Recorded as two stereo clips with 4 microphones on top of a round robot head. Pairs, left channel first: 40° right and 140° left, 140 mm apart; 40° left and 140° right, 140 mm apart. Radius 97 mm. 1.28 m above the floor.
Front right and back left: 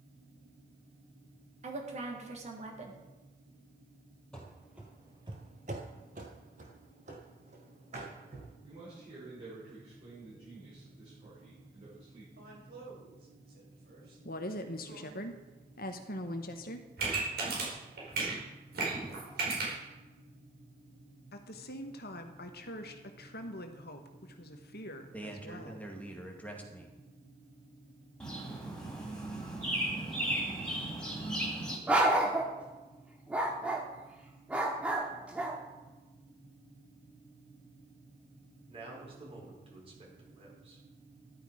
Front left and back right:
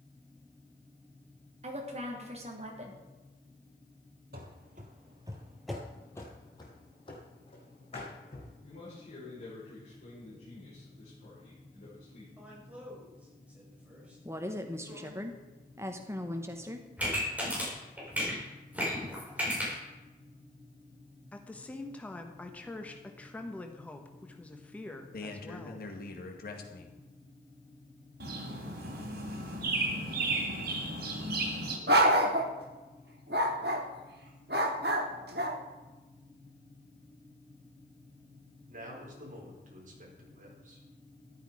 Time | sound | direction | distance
1.6 | a woman speaking | straight behind | 3 m
4.3 | running footsteps | 125° right | 1.8 m
8.6 | a man speaking | 85° left | 6 m
12.4 | a man speaking | 140° left | 6 m
14.2 | a woman speaking | 65° right | 0.9 m
17.0 | a pop | 145° left | 5 m
21.3 | a woman speaking | 40° right | 1.2 m
25.1 | a man speaking | 40° left | 2 m
28.2 | a bird | 125° right | 2.5 m
31.9 | a dog barking | 140° right | 1.1 m
38.7 | a man speaking | 170° right | 4 m